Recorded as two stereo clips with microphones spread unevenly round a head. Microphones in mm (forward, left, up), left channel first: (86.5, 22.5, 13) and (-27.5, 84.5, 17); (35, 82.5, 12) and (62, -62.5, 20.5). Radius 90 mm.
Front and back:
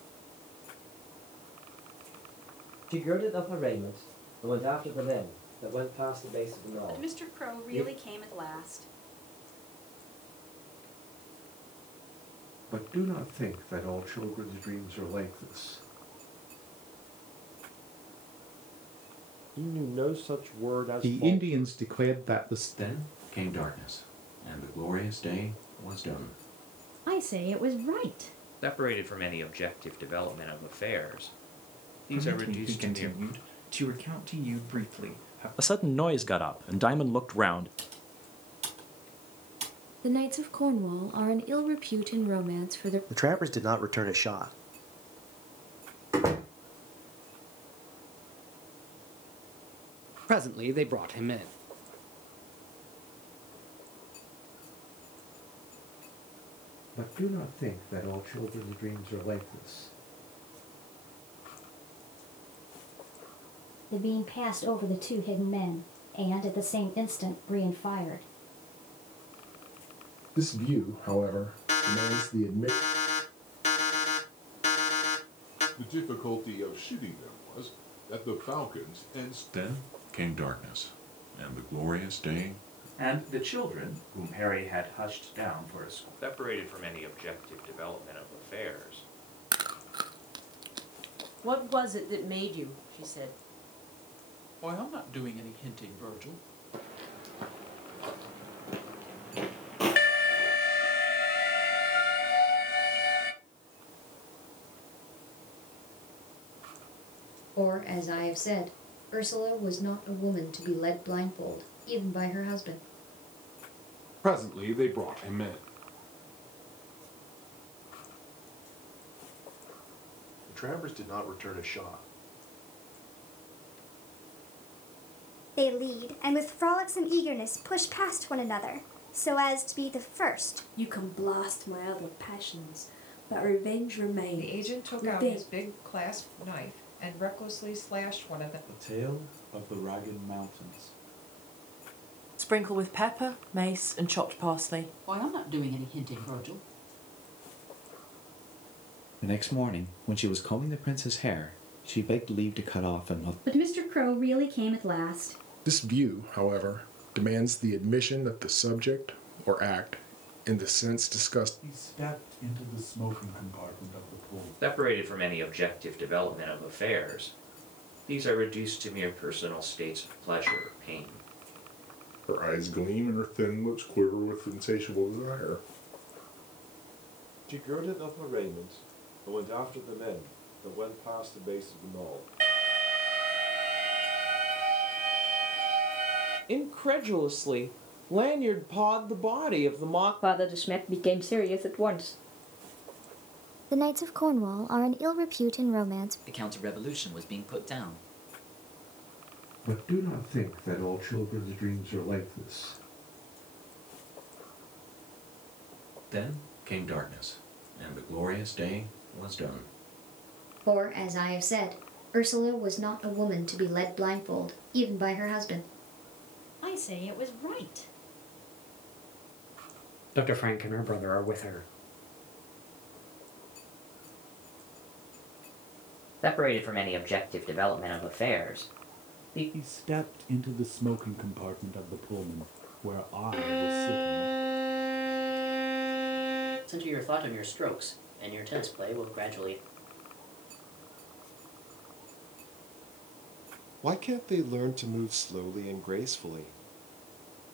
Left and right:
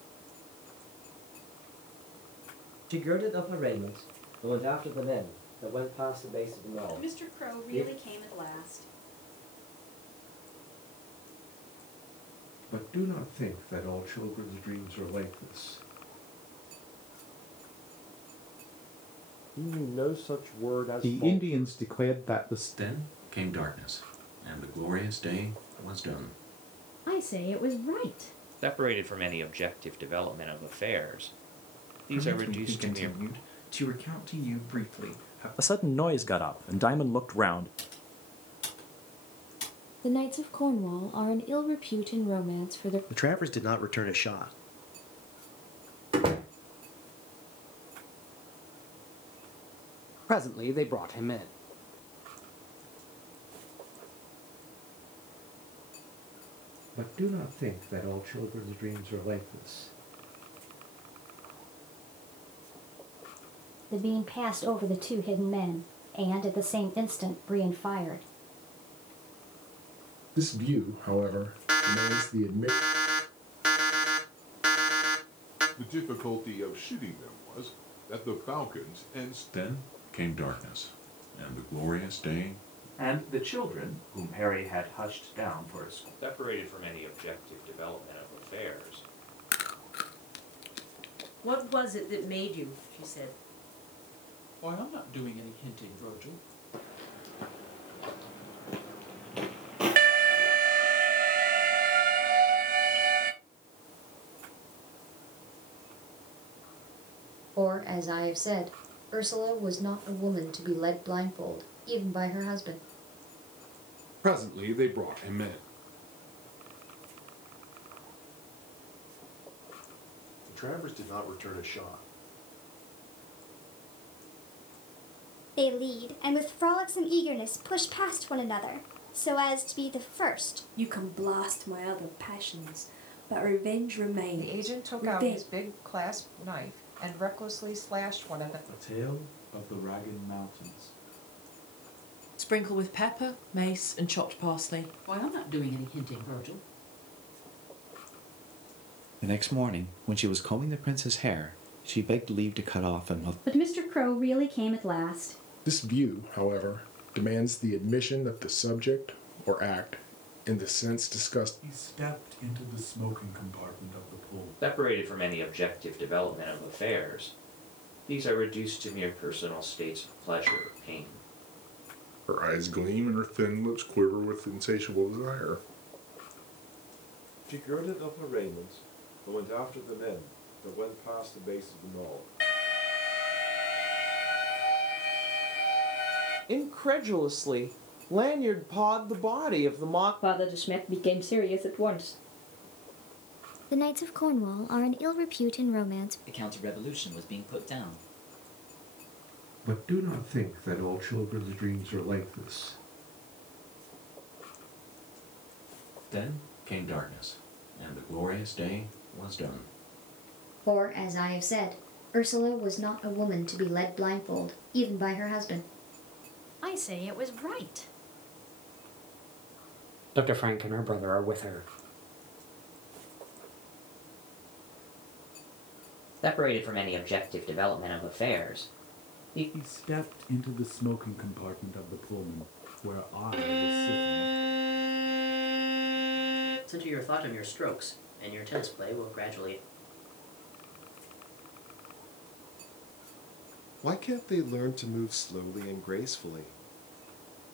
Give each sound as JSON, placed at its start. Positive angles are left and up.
{"t": 2.9, "sound": "a man speaking", "azimuth_deg": -105, "distance_m": 1.5}
{"t": 6.9, "sound": "a woman speaking", "azimuth_deg": 65, "distance_m": 3.0}
{"t": 12.7, "sound": "a man speaking", "azimuth_deg": 85, "distance_m": 3.0}
{"t": 19.6, "sound": "a man speaking", "azimuth_deg": 160, "distance_m": 0.7}
{"t": 21.0, "sound": "a man speaking", "azimuth_deg": 180, "distance_m": 0.5}
{"t": 22.8, "sound": "a man speaking", "azimuth_deg": -90, "distance_m": 2.0}
{"t": 27.1, "sound": "a woman speaking", "azimuth_deg": 145, "distance_m": 0.5}
{"t": 28.6, "sound": "a man speaking", "azimuth_deg": -40, "distance_m": 0.9}
{"t": 32.1, "sound": "a man speaking", "azimuth_deg": 135, "distance_m": 1.8}
{"t": 35.6, "sound": "a man speaking", "azimuth_deg": 50, "distance_m": 0.5}
{"t": 37.8, "sound": "typing on a keyboard", "azimuth_deg": 120, "distance_m": 3.5}
{"t": 40.0, "sound": "a woman speaking", "azimuth_deg": 165, "distance_m": 0.9}
{"t": 43.1, "sound": "a man speaking", "azimuth_deg": 90, "distance_m": 0.9}
{"t": 46.1, "sound": "a door slam", "azimuth_deg": -140, "distance_m": 1.1}
{"t": 50.3, "sound": "a man speaking", "azimuth_deg": 175, "distance_m": 0.6}
{"t": 57.0, "sound": "a man speaking", "azimuth_deg": -60, "distance_m": 1.4}
{"t": 63.9, "sound": "a woman speaking", "azimuth_deg": 0, "distance_m": 1.5}
{"t": 70.4, "sound": "a man speaking", "azimuth_deg": -90, "distance_m": 1.7}
{"t": 71.7, "sound": "an alarm clock", "azimuth_deg": 0, "distance_m": 2.5}
{"t": 75.8, "sound": "a man speaking", "azimuth_deg": 20, "distance_m": 1.3}
{"t": 79.5, "sound": "a man speaking", "azimuth_deg": 150, "distance_m": 1.7}
{"t": 83.0, "sound": "a man speaking", "azimuth_deg": 180, "distance_m": 3.0}
{"t": 86.2, "sound": "a man speaking", "azimuth_deg": 50, "distance_m": 3.0}
{"t": 89.5, "sound": "chewing", "azimuth_deg": 90, "distance_m": 0.6}
{"t": 91.4, "sound": "a woman speaking", "azimuth_deg": 95, "distance_m": 2.0}
{"t": 94.6, "sound": "a woman speaking", "azimuth_deg": 60, "distance_m": 3.0}
{"t": 96.7, "sound": "footsteps", "azimuth_deg": 135, "distance_m": 2.5}
{"t": 100.0, "sound": "an alarm", "azimuth_deg": -55, "distance_m": 0.7}
{"t": 107.6, "sound": "a woman speaking", "azimuth_deg": -15, "distance_m": 2.0}
{"t": 114.2, "sound": "a man speaking", "azimuth_deg": -120, "distance_m": 1.6}
{"t": 120.5, "sound": "a man speaking", "azimuth_deg": 55, "distance_m": 3.0}
{"t": 125.6, "sound": "a woman speaking", "azimuth_deg": 40, "distance_m": 1.4}
{"t": 130.8, "sound": "a woman speaking", "azimuth_deg": -55, "distance_m": 1.7}
{"t": 134.4, "sound": "a woman speaking", "azimuth_deg": -10, "distance_m": 2.5}
{"t": 138.7, "sound": "a man speaking", "azimuth_deg": 115, "distance_m": 1.8}
{"t": 142.4, "sound": "a woman speaking", "azimuth_deg": 75, "distance_m": 1.4}
{"t": 145.1, "sound": "a woman speaking", "azimuth_deg": 100, "distance_m": 4.0}
{"t": 149.2, "sound": "a man speaking", "azimuth_deg": -60, "distance_m": 0.9}
{"t": 153.5, "sound": "a woman speaking", "azimuth_deg": -170, "distance_m": 0.8}
{"t": 155.7, "sound": "a man speaking", "azimuth_deg": 150, "distance_m": 0.9}
{"t": 161.6, "sound": "a man speaking", "azimuth_deg": -100, "distance_m": 2.5}
{"t": 164.6, "sound": "a man speaking", "azimuth_deg": 170, "distance_m": 3.0}
{"t": 170.5, "sound": "a piano", "azimuth_deg": -105, "distance_m": 1.4}
{"t": 172.3, "sound": "a man speaking", "azimuth_deg": -75, "distance_m": 1.1}
{"t": 177.5, "sound": "a man speaking", "azimuth_deg": 100, "distance_m": 3.0}
{"t": 182.4, "sound": "an alarm", "azimuth_deg": 125, "distance_m": 3.5}
{"t": 186.5, "sound": "a woman speaking", "azimuth_deg": -150, "distance_m": 0.8}
{"t": 190.2, "sound": "a woman speaking", "azimuth_deg": 55, "distance_m": 1.1}
{"t": 193.7, "sound": "a woman speaking", "azimuth_deg": 85, "distance_m": 0.6}
{"t": 196.3, "sound": "a man speaking", "azimuth_deg": 60, "distance_m": 2.5}
{"t": 199.6, "sound": "a man speaking", "azimuth_deg": -80, "distance_m": 2.5}
{"t": 206.1, "sound": "a man speaking", "azimuth_deg": 170, "distance_m": 3.0}
{"t": 210.7, "sound": "a woman speaking", "azimuth_deg": 150, "distance_m": 2.5}
{"t": 216.6, "sound": "a woman speaking", "azimuth_deg": 10, "distance_m": 1.6}
{"t": 220.2, "sound": "a man speaking", "azimuth_deg": -25, "distance_m": 1.4}
{"t": 226.2, "sound": "a man speaking", "azimuth_deg": 40, "distance_m": 1.9}
{"t": 229.5, "sound": "a man speaking", "azimuth_deg": 120, "distance_m": 0.8}
{"t": 233.3, "sound": "a violin", "azimuth_deg": -125, "distance_m": 1.2}
{"t": 236.7, "sound": "a man speaking", "azimuth_deg": 105, "distance_m": 3.5}
{"t": 238.6, "sound": "tapping", "azimuth_deg": -10, "distance_m": 1.1}
{"t": 243.8, "sound": "a man speaking", "azimuth_deg": 125, "distance_m": 0.9}